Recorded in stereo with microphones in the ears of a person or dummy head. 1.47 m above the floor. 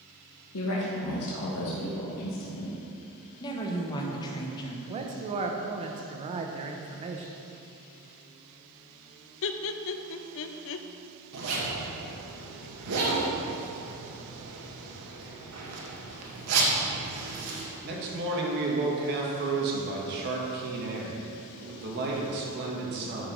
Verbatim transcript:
You recognized all those people instantly. Never you mind the train jump. What's your opponents derive their information? Next morning we awoke half frozen by the sharp keen air, with the light of the splendid sun.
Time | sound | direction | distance
0.5 | a woman speaking | 70° left (ahead or behind) | 1.0 m
3.4 | a woman speaking | 25° left (ahead or behind) | 1.3 m
4.9 | a man speaking | 30° right (ahead or behind) | 0.8 m
9.4 | laughter | 65° left (ahead or behind) | 0.6 m
11.3 | a zipper | 80° right | 1.6 m
17.8 | a man speaking | 55° right (ahead or behind) | 1.5 m